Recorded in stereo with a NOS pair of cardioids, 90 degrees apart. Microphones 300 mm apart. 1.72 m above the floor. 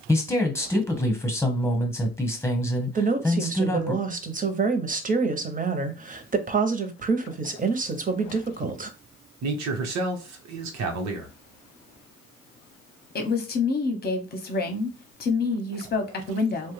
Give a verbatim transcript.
He stared stupidly for some moments at these things, and the note then seems stood to have been up lost in so very mysterious a manner that positive proof of his innocence will be difficult. Nature herself is cavalier. It was to me you gave this ring. To me you spoke at the window.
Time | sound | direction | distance
0.1 | a man speaking | 10° left | 1.1 m
3.0 | a woman speaking | 30° right | 0.8 m
9.4 | a man speaking | 70° right | 1.0 m
13.2 | a woman speaking | 35° left | 0.9 m